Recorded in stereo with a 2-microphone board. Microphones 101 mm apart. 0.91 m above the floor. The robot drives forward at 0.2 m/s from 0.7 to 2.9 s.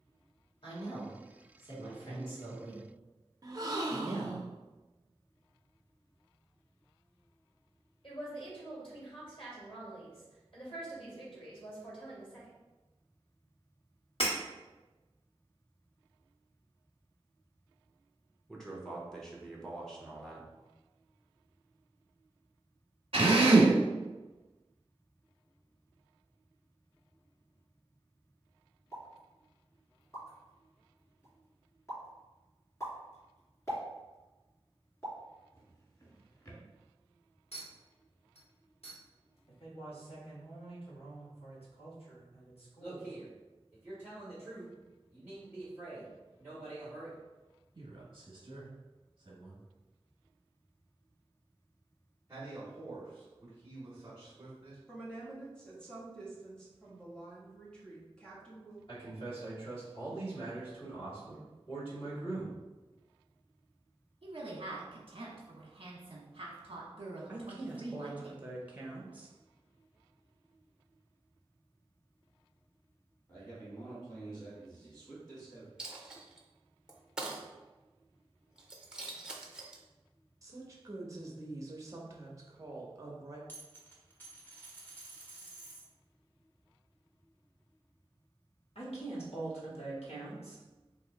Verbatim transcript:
I know, said my friend slowly. I know. It was the interval between Hochstadt and Romilly's, and the first of these victories was foretelling the second. Woodrow thought they should be abolished and all that. It was second only to Rome for its culture and its schools. Look here, if you're telling the truth, you needn't be afraid. Nobody'll hurt you. You're up, sister, said one. Had he a horse, would he with such swiftness? From an eminence at some distance from the line of retreat, Captain will... I confess I trust all these matters to an ostler or to my groom. He really had a contempt for what handsome, half-taught girl of twenty-three might think. That counts. I have a monoplane that is the swiftest ever. Such goods as these are sometimes called unripe. I can't alter the accounts.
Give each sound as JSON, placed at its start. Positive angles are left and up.
{"t": 0.6, "sound": "a woman speaking", "side_deg": 60, "distance_m": 1.6}
{"t": 3.4, "sound": "a gasp", "side_deg": -35, "distance_m": 0.5}
{"t": 8.0, "sound": "a woman speaking", "side_deg": 60, "distance_m": 1.6}
{"t": 14.2, "sound": "breaking glass", "side_deg": 65, "distance_m": 1.9}
{"t": 18.5, "sound": "a man speaking", "side_deg": 5, "distance_m": 0.8}
{"t": 23.1, "sound": "a drill", "side_deg": -60, "distance_m": 1.2}
{"t": 28.9, "sound": "a pop", "side_deg": 30, "distance_m": 1.8}
{"t": 35.5, "sound": "a drawer", "side_deg": 35, "distance_m": 1.2}
{"t": 37.5, "sound": "a clink", "side_deg": 80, "distance_m": 1.5}
{"t": 39.5, "sound": "a man speaking", "side_deg": 70, "distance_m": 1.2}
{"t": 42.8, "sound": "a man speaking", "side_deg": 0, "distance_m": 1.5}
{"t": 47.8, "sound": "a man speaking", "side_deg": -45, "distance_m": 1.3}
{"t": 52.3, "sound": "a man speaking", "side_deg": -20, "distance_m": 1.1}
{"t": 54.9, "sound": "a woman speaking", "side_deg": 10, "distance_m": 1.1}
{"t": 58.9, "sound": "a man speaking", "side_deg": 60, "distance_m": 2.0}
{"t": 64.2, "sound": "a woman speaking", "side_deg": -55, "distance_m": 1.0}
{"t": 67.3, "sound": "a woman speaking", "side_deg": -15, "distance_m": 0.7}
{"t": 73.3, "sound": "a man speaking", "side_deg": 40, "distance_m": 1.1}
{"t": 75.8, "sound": "a dropped coin", "side_deg": -5, "distance_m": 0.6}
{"t": 80.4, "sound": "a woman speaking", "side_deg": -30, "distance_m": 0.8}
{"t": 83.5, "sound": "a dropped coin", "side_deg": 20, "distance_m": 0.9}
{"t": 88.8, "sound": "a woman speaking", "side_deg": 75, "distance_m": 1.3}